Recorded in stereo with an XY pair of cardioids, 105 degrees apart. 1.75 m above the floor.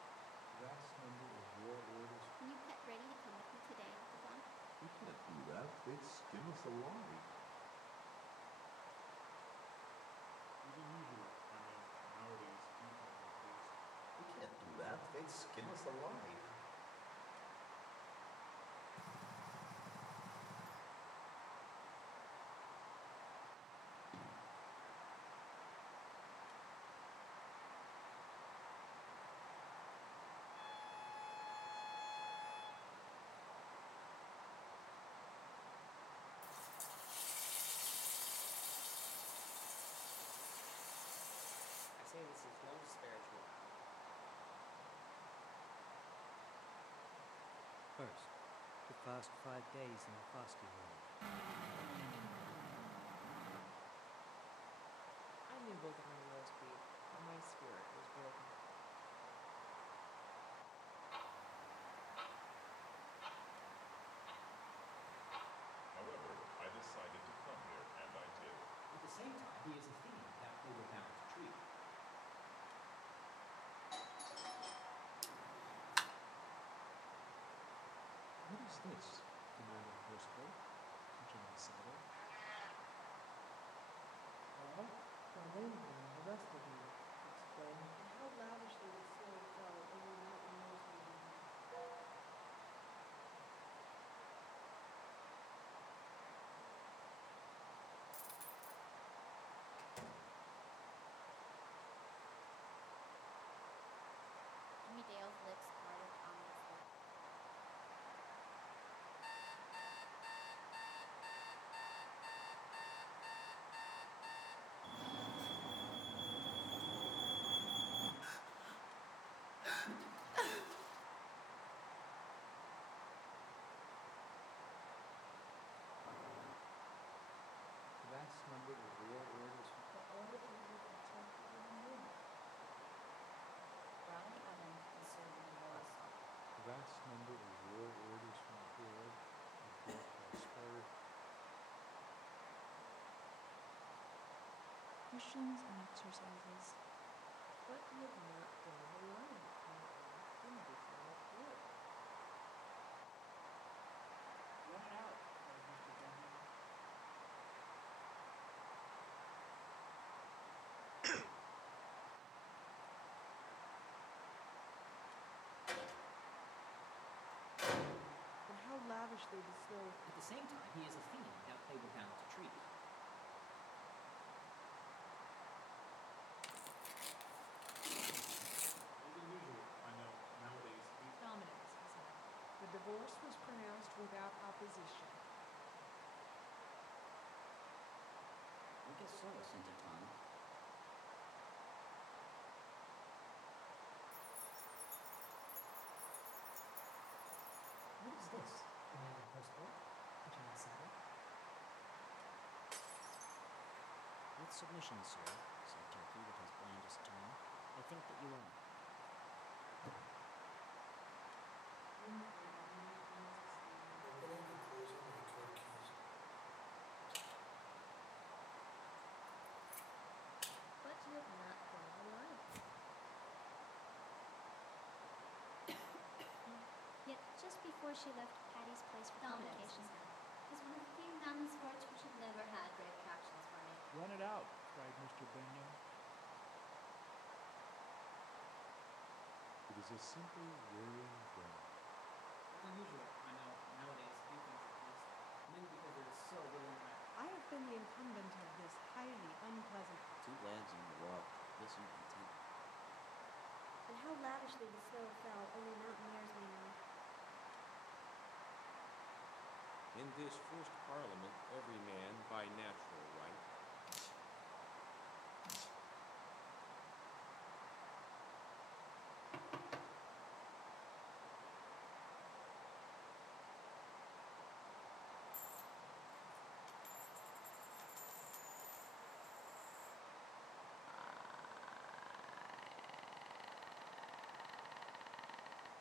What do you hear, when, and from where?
0.5 s a man speaking: 35° right, 2.5 m
2.4 s a woman speaking: 30° right, 1.3 m
4.8 s a man speaking: 60° right, 1.7 m
10.6 s a man speaking: 50° right, 1.3 m
14.2 s a man speaking: 20° left, 5 m
19.0 s a gunshot: 50° left, 5 m
24.1 s an explosion: 10° right, 3 m
30.5 s a violin: 50° left, 3.5 m
36.4 s a running tap: 65° left, 4.5 m
42.0 s a man speaking: 50° left, 1.8 m
48.0 s a man speaking: 5° left, 0.8 m
51.2 s a drill: 70° right, 3 m
55.5 s a woman speaking: 40° left, 1.3 m
61.1 s ticking: 5° left, 4.5 m
65.9 s a man speaking: 25° left, 5.5 m
68.9 s a man speaking: 50° left, 4.5 m
73.9 s a doorbell: 30° left, 5 m
75.2 s a pop: 15° right, 0.8 m
78.4 s a man speaking: 5° right, 2.5 m
82.1 s a cat meowing: 5° left, 4 m
84.5 s a woman speaking: 55° right, 3 m
88.0 s a woman speaking: 15° right, 3.5 m
91.7 s a piano: 30° right, 3 m
98.1 s a dropped coin: 10° left, 5.5 m
99.8 s a door slam: 40° left, 4.5 m
104.8 s a woman speaking: 50° right, 0.6 m
109.2 s an alarm clock: 55° left, 2.5 m
114.8 s a fire alarm: 50° right, 3 m
118.2 s crying: 10° left, 1.4 m
119.8 s a toilet flushing: 10° right, 3 m
126.0 s boiling: 60° left, 1.4 m
128.0 s a man speaking: 10° left, 1.9 m
129.9 s a woman speaking: 20° left, 4.5 m
134.1 s a woman speaking: 50° right, 3.5 m
136.6 s a man speaking: 20° right, 1.2 m
139.9 s a cough: 65° left, 2.5 m
145.1 s a woman speaking: 25° right, 0.7 m
147.7 s a woman speaking: 45° right, 0.9 m
154.6 s a man speaking: 65° right, 2.5 m
161.0 s a cough: 60° right, 0.6 m
165.7 s a door slam: 35° left, 5.5 m
168.5 s a woman speaking: 10° left, 1.0 m
170.1 s a man speaking: 50° right, 1.9 m
176.4 s tearing paper: 25° left, 1.0 m
179.0 s a man speaking: straight ahead, 4 m
181.2 s a woman speaking: 35° left, 1.8 m
182.6 s a woman speaking: 55° left, 1.7 m
188.8 s a man speaking: 50° right, 3 m
194.1 s keys jangling: 40° left, 3.5 m
198.0 s a man speaking: 35° left, 4.5 m
202.7 s breaking glass: 30° right, 3.5 m
204.4 s a man speaking: 40° left, 0.8 m
209.8 s a whoosh: 45° left, 5 m
212.0 s a woman speaking: 25° left, 6 m
214.0 s keys jangling: 25° left, 6 m
220.8 s a woman speaking: 60° left, 1.0 m
222.5 s tearing paper: 10° right, 2 m
225.7 s a cough: straight ahead, 4 m
227.1 s a woman speaking: 25° left, 1.2 m
229.2 s a woman speaking: 35° left, 4.5 m
233.9 s a man speaking: 15° right, 1.0 m
239.7 s a man speaking: 5° right, 0.9 m
242.5 s a man speaking: 45° left, 2.5 m
247.2 s a woman speaking: 20° left, 1.4 m
250.1 s a man speaking: 15° left, 1.2 m
253.9 s a woman speaking: 45° right, 1.4 m
259.9 s a man speaking: 40° left, 1.2 m
263.9 s dripping: 35° left, 1.3 m
269.3 s knocking: straight ahead, 2.5 m
275.3 s a dropped coin: 55° left, 3.5 m
280.9 s a rattle: 20° left, 0.9 m